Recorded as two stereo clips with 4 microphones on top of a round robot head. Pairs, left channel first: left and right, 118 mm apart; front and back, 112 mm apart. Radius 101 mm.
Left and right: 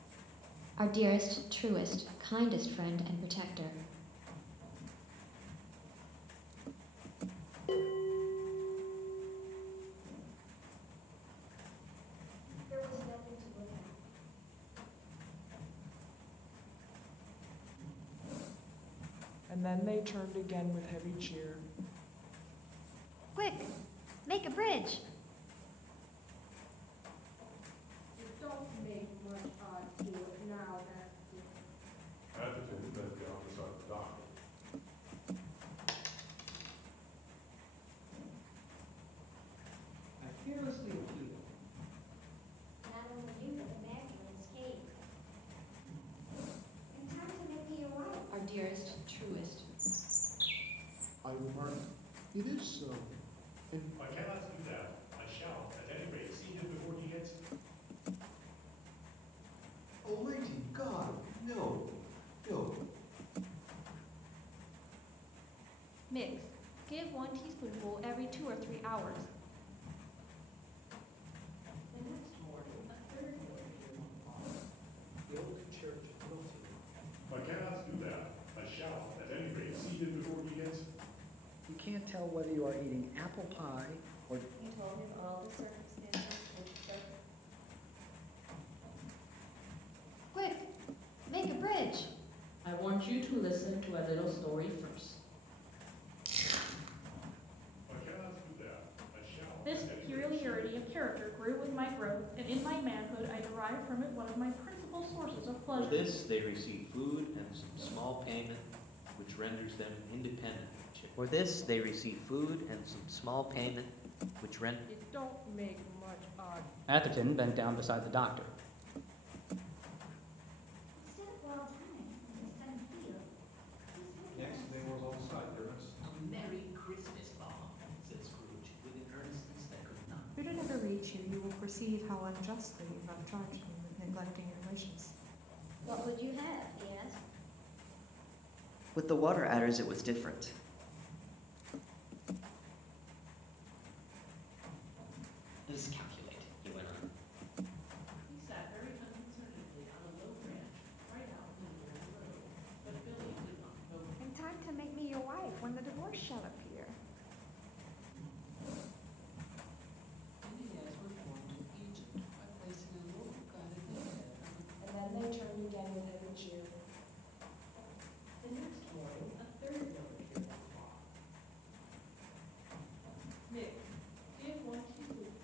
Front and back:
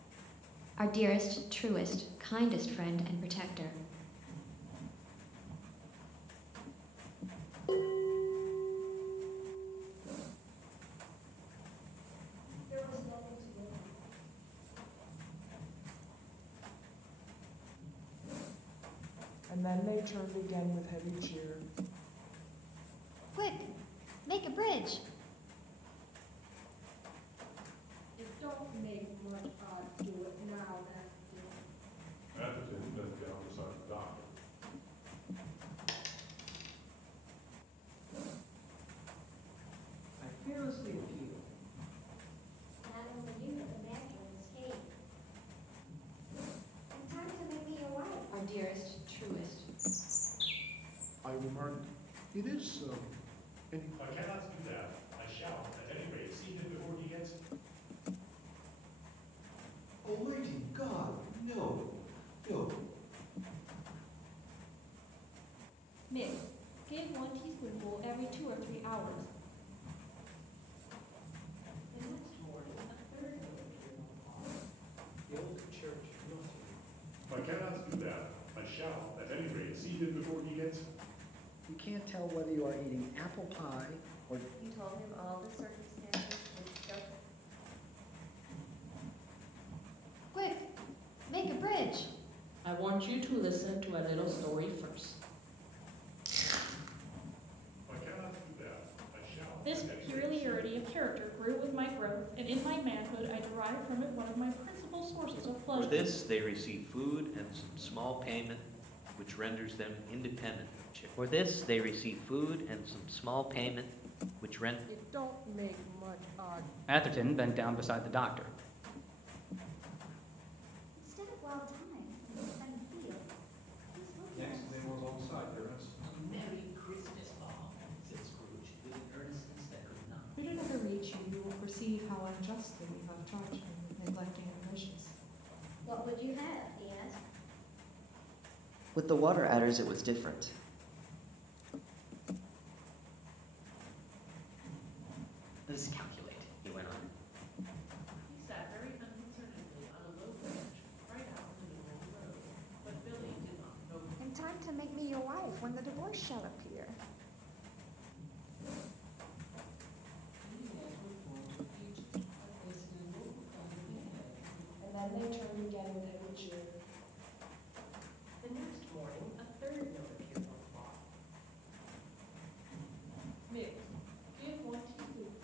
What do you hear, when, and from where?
0.8 s a woman speaking: 80° right, 0.6 m
7.7 s a bell: 60° left, 0.7 m
12.7 s a woman speaking: 5° right, 3.5 m
19.5 s a woman speaking: 10° left, 0.7 m
23.4 s a woman speaking: 15° left, 0.6 m
28.2 s a woman speaking: 155° left, 2 m
32.3 s a man speaking: 30° left, 3 m
35.9 s a dropped coin: 15° left, 0.7 m
40.2 s a man speaking: 80° right, 1.5 m
42.9 s a woman speaking: 45° right, 1.9 m
46.9 s a woman speaking: 110° left, 3 m
48.3 s a woman speaking: 45° right, 1.3 m
49.8 s a bird: 15° right, 0.8 m
51.2 s a man speaking: 100° right, 0.7 m
54.0 s a man speaking: 45° left, 4 m
60.0 s a man speaking: 30° left, 1.8 m
66.1 s a woman speaking: straight ahead, 1.2 m
71.9 s a woman speaking: 30° left, 3.5 m
75.3 s a man speaking: 35° right, 2.5 m
77.3 s a man speaking: 125° left, 1.3 m
81.7 s a man speaking: 45° right, 0.7 m
84.6 s a woman speaking: 90° right, 1.1 m
86.1 s a dropped coin: 85° left, 1.2 m
90.3 s a woman speaking: 45° left, 1.1 m
92.6 s a woman speaking: 140° left, 1.4 m
96.2 s crushing: 120° right, 0.8 m
97.9 s a man speaking: 110° left, 3.5 m
99.7 s a woman speaking: 165° right, 0.9 m
105.8 s a man speaking: 85° left, 0.9 m
111.2 s a man speaking: 70° left, 0.6 m
114.9 s a woman speaking: 155° left, 0.5 m
116.9 s a man speaking: 100° right, 0.5 m
121.0 s a woman speaking: 125° left, 1.7 m
124.3 s a man speaking: 50° left, 3 m
126.0 s a man speaking: 5° left, 3 m
130.4 s a woman speaking: 30° right, 0.8 m
135.9 s a woman speaking: 45° right, 1.2 m
139.0 s a man speaking: 175° left, 0.6 m
145.7 s a man speaking: 70° left, 1.2 m
148.3 s a woman speaking: 75° left, 3.5 m
154.2 s a woman speaking: 150° left, 0.6 m
160.4 s a woman speaking: straight ahead, 1.9 m
164.8 s a woman speaking: 40° left, 1.8 m
168.4 s a woman speaking: 100° left, 2.5 m
173.5 s a woman speaking: 135° left, 2 m